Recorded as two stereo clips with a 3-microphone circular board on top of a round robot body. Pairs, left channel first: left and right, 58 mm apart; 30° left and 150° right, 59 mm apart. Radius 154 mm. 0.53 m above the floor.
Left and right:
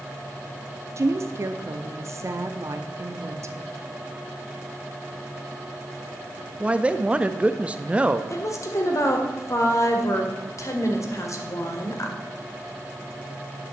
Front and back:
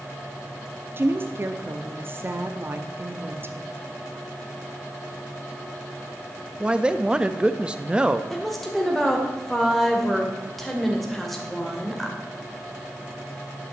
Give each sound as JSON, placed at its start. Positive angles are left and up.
{"t": 1.0, "sound": "a woman speaking", "azimuth_deg": -105, "distance_m": 1.0}
{"t": 6.6, "sound": "a man speaking", "azimuth_deg": -110, "distance_m": 0.9}
{"t": 8.3, "sound": "a woman speaking", "azimuth_deg": 120, "distance_m": 2.0}